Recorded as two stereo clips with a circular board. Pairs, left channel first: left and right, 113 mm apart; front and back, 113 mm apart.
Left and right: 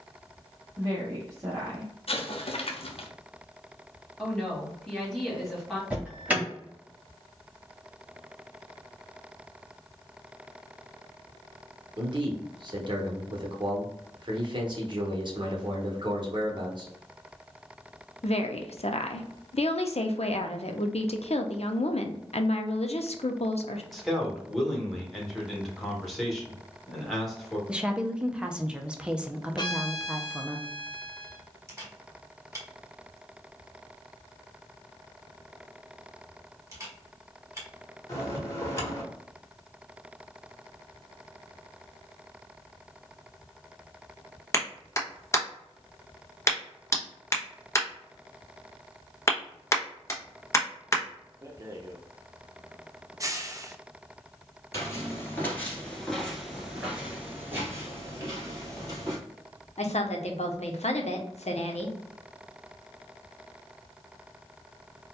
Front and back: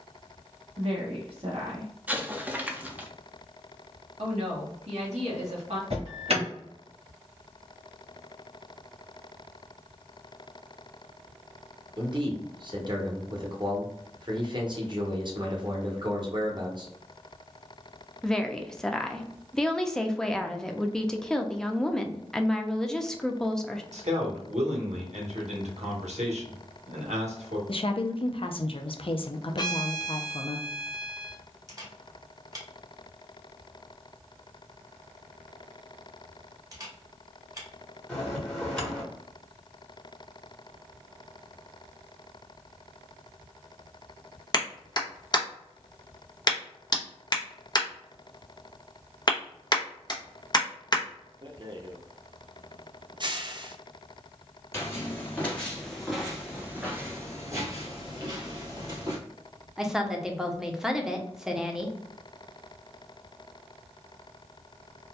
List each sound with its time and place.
0.8 s a woman speaking: 150° right, 0.9 m
2.1 s an explosion: 105° left, 0.6 m
4.2 s a woman speaking: straight behind, 1.8 m
5.9 s an alarm: 165° right, 1.5 m
12.0 s a man speaking: 135° right, 1.1 m
18.2 s a woman speaking: 85° left, 0.5 m
23.9 s a man speaking: straight behind, 1.3 m
27.7 s a woman speaking: 10° right, 0.5 m
29.6 s a violin: 45° left, 0.7 m
31.7 s a camera shutter: 135° right, 1.4 m
38.1 s a bell: 75° left, 1.3 m
44.5 s a clap: 35° left, 0.9 m
51.4 s a rattle: 145° right, 0.5 m
54.7 s footsteps: 50° left, 1.7 m; by 59.2 s 140° right, 2.5 m
59.8 s a woman speaking: 95° left, 0.7 m